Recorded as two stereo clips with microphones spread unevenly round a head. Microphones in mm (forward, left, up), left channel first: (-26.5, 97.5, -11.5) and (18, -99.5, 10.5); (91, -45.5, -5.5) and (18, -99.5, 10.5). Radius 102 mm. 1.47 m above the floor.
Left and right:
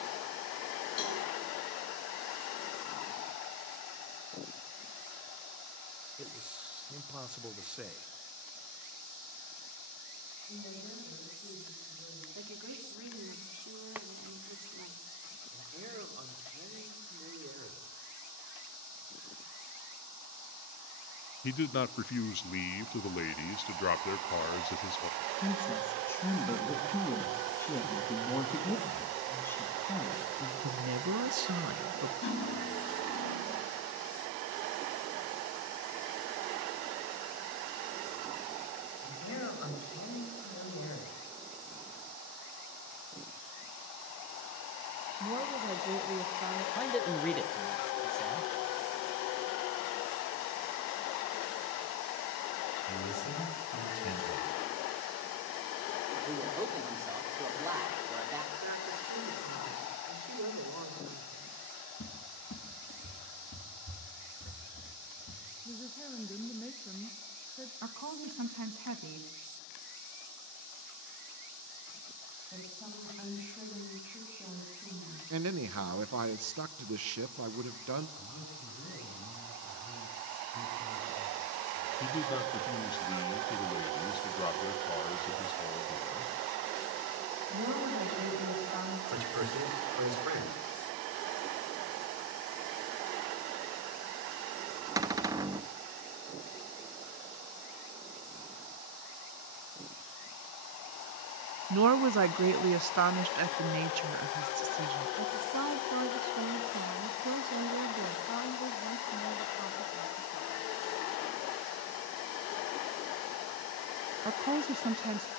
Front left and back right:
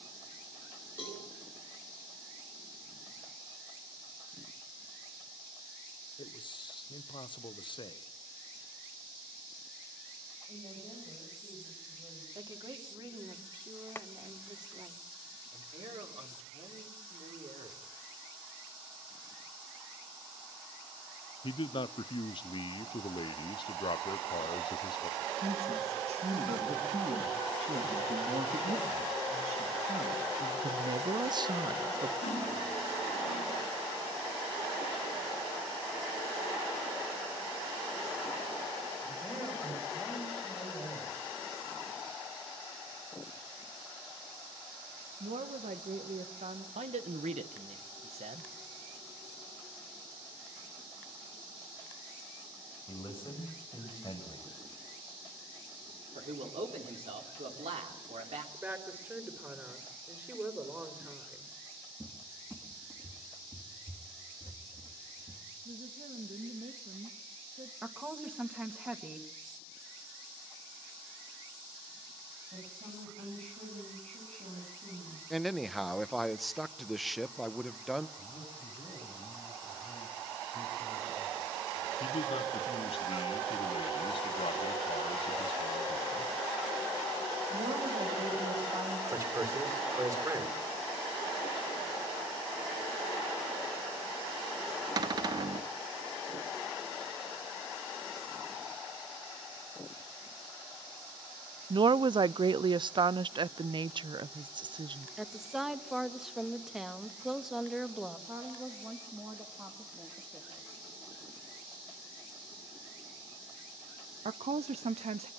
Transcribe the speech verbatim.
It was impossible to say. Like a great ring of pure and endless light. An air of uncanny familiarity. He did not refuse leave to the ladies to drop their cards at his home. Princess Chamber of Jewel, what nothing wanted more. She had but never a sign of peace. Nor was I greatly astonished. Find it and read it to me, he said. He listened intently. But who will open himself to a black or a bat? Bat was turned upon her, and she was a long time. Missus Herondon, the matron, said our calls are sometimes heavy. Like some unshriven churchyard hymn. And anyhow, if I had stuck to the ship, I would have done. He did not refuse leave to the ladies to drop their cards at his hall door. Nor was I greatly astonished. Such persons for his friend. Nor was I greatly astonished at the nature of his decision. At the side farthest from the town, close under a bluff, hung was once more the pompous cathedral. Our calls are sometimes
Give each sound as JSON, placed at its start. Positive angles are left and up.
{"t": 1.0, "sound": "a cowbell", "azimuth_deg": 120, "distance_m": 6.5}
{"t": 6.2, "sound": "a man speaking", "azimuth_deg": 10, "distance_m": 1.3}
{"t": 10.5, "sound": "a woman speaking", "azimuth_deg": 145, "distance_m": 8.5}
{"t": 12.3, "sound": "a woman speaking", "azimuth_deg": -105, "distance_m": 4.5}
{"t": 13.9, "sound": "boiling", "azimuth_deg": -25, "distance_m": 0.6}
{"t": 15.5, "sound": "a man speaking", "azimuth_deg": -130, "distance_m": 5.0}
{"t": 21.4, "sound": "a man speaking", "azimuth_deg": 70, "distance_m": 0.7}
{"t": 25.2, "sound": "a woman speaking", "azimuth_deg": -175, "distance_m": 2.5}
{"t": 30.6, "sound": "a man speaking", "azimuth_deg": -100, "distance_m": 1.1}
{"t": 32.2, "sound": "cutlery clinking", "azimuth_deg": 60, "distance_m": 6.0}
{"t": 39.0, "sound": "a man speaking", "azimuth_deg": 130, "distance_m": 8.0}
{"t": 45.2, "sound": "a woman speaking", "azimuth_deg": -145, "distance_m": 1.6}
{"t": 46.8, "sound": "a man speaking", "azimuth_deg": -170, "distance_m": 1.2}
{"t": 52.9, "sound": "a man speaking", "azimuth_deg": 115, "distance_m": 7.0}
{"t": 56.1, "sound": "a man speaking", "azimuth_deg": -155, "distance_m": 4.0}
{"t": 58.5, "sound": "a woman speaking", "azimuth_deg": -75, "distance_m": 3.5}
{"t": 62.0, "sound": "a cupboard door", "azimuth_deg": 140, "distance_m": 3.0}
{"t": 65.7, "sound": "a woman speaking", "azimuth_deg": -170, "distance_m": 1.8}
{"t": 67.8, "sound": "a woman speaking", "azimuth_deg": -70, "distance_m": 2.0}
{"t": 72.5, "sound": "a woman speaking", "azimuth_deg": -160, "distance_m": 8.5}
{"t": 75.3, "sound": "a man speaking", "azimuth_deg": -55, "distance_m": 1.1}
{"t": 78.2, "sound": "a man speaking", "azimuth_deg": 110, "distance_m": 9.5}
{"t": 82.0, "sound": "a man speaking", "azimuth_deg": 35, "distance_m": 1.7}
{"t": 87.5, "sound": "a woman speaking", "azimuth_deg": -125, "distance_m": 10.0}
{"t": 89.1, "sound": "a man speaking", "azimuth_deg": -90, "distance_m": 5.5}
{"t": 95.0, "sound": "a cupboard door", "azimuth_deg": -140, "distance_m": 0.6}
{"t": 101.7, "sound": "a woman speaking", "azimuth_deg": -100, "distance_m": 0.5}
{"t": 105.2, "sound": "a woman speaking", "azimuth_deg": -60, "distance_m": 2.0}
{"t": 108.3, "sound": "a woman speaking", "azimuth_deg": 135, "distance_m": 2.0}
{"t": 114.2, "sound": "a woman speaking", "azimuth_deg": -145, "distance_m": 0.7}